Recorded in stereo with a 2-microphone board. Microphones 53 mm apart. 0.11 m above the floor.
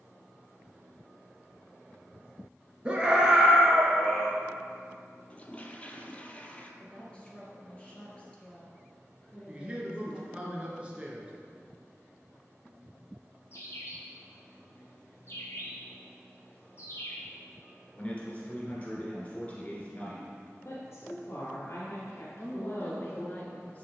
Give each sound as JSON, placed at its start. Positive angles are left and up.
{"t": 2.9, "sound": "a scream", "side_deg": -20, "distance_m": 1.6}
{"t": 5.3, "sound": "a toilet flushing", "side_deg": 25, "distance_m": 0.6}
{"t": 6.8, "sound": "a woman speaking", "side_deg": 20, "distance_m": 1.8}
{"t": 9.5, "sound": "a man speaking", "side_deg": -20, "distance_m": 1.5}
{"t": 13.5, "sound": "a bird", "side_deg": 50, "distance_m": 1.1}
{"t": 17.9, "sound": "a man speaking", "side_deg": 30, "distance_m": 1.8}
{"t": 20.6, "sound": "a woman speaking", "side_deg": 50, "distance_m": 1.7}
{"t": 22.4, "sound": "a woman speaking", "side_deg": 30, "distance_m": 1.2}